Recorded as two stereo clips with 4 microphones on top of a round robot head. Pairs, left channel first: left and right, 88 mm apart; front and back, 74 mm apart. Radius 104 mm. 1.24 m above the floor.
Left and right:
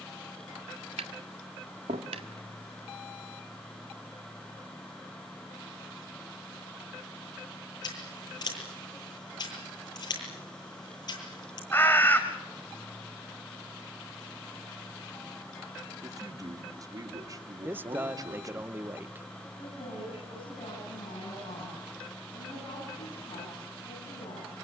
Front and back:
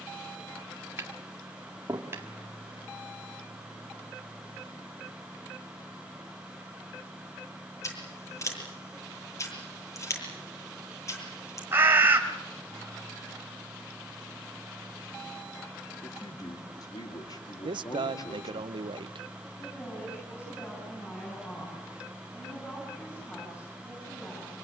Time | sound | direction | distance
1.0 | tapping | 110° right | 1.3 m
7.8 | scissors | 50° left | 9.5 m
11.7 | a bird | 155° left | 1.0 m
16.0 | a man speaking | 40° right | 2.5 m
17.6 | a man speaking | 160° right | 0.7 m
19.6 | a woman speaking | 60° left | 9.5 m